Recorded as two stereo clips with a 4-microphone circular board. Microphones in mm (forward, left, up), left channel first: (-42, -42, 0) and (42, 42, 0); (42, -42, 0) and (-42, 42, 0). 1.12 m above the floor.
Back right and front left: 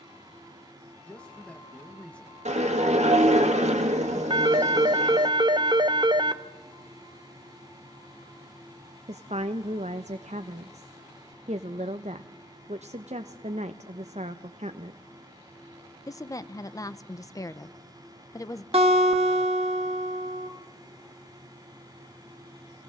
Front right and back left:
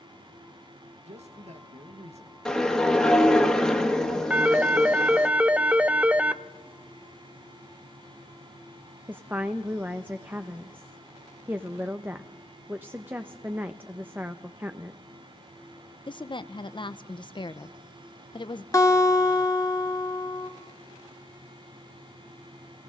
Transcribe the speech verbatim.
His fine blue eyes are cavernous. He is a little deaf, which suggests the knight of the sorrowful countenance. This event had at last been despaired of, but it was...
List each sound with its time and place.
1.1 s a man speaking: 145° left, 1.5 m
2.5 s a whoosh: 40° left, 1.7 m
4.3 s a phone ringing: 60° left, 0.5 m
9.1 s a woman speaking: 60° left, 0.7 m
16.1 s a woman speaking: 80° right, 0.7 m
18.7 s a guitar: 15° left, 1.9 m